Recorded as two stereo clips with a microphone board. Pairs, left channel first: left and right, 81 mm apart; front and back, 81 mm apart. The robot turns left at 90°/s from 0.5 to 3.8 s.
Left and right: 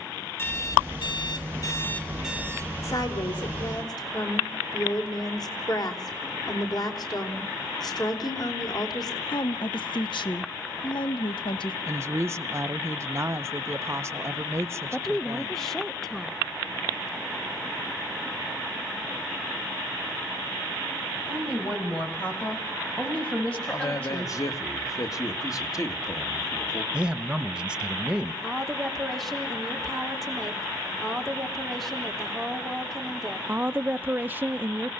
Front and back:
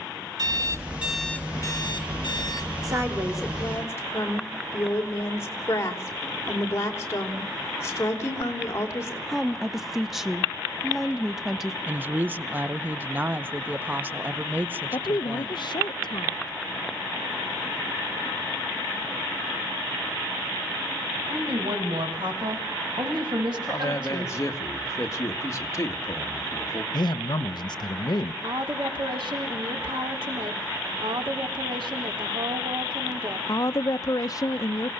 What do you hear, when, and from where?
0.4 s an alarm clock: 150° left, 1.1 m; by 2.7 s 50° right, 1.1 m
2.8 s a woman speaking: 145° left, 4 m; by 9.2 s 55° left, 4 m
9.3 s a woman speaking: 95° left, 1.1 m
11.9 s a woman speaking: 125° right, 0.7 m
14.9 s a woman speaking: 5° left, 0.5 m
21.3 s a woman speaking: 165° left, 6.5 m
23.7 s a man speaking: 50° left, 2 m
26.9 s a man speaking: 10° right, 1.1 m
28.4 s a woman speaking: straight behind, 3.5 m
33.5 s a woman speaking: 25° right, 0.5 m